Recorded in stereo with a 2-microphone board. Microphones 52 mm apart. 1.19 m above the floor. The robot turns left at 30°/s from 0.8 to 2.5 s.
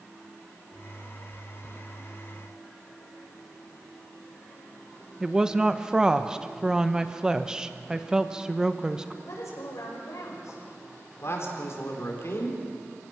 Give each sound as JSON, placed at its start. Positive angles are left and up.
{"t": 5.2, "sound": "a woman speaking", "side_deg": -15, "distance_m": 0.9}
{"t": 9.2, "sound": "a woman speaking", "side_deg": 80, "distance_m": 6.0}
{"t": 11.2, "sound": "a man speaking", "side_deg": 55, "distance_m": 4.0}